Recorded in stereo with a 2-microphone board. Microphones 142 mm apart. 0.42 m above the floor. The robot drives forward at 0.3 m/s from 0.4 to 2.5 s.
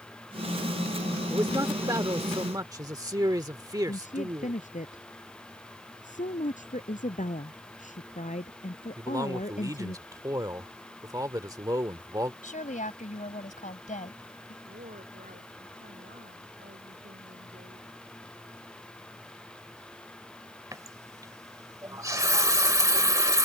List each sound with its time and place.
1.3 s a man speaking: 25° right (ahead or behind)
3.9 s a woman speaking: 60° left (ahead or behind)
9.0 s a man speaking: 25° right (ahead or behind)
12.4 s a woman speaking: 65° left (ahead or behind)
14.6 s a woman speaking: 80° right
20.7 s a running tap: 25° right (ahead or behind)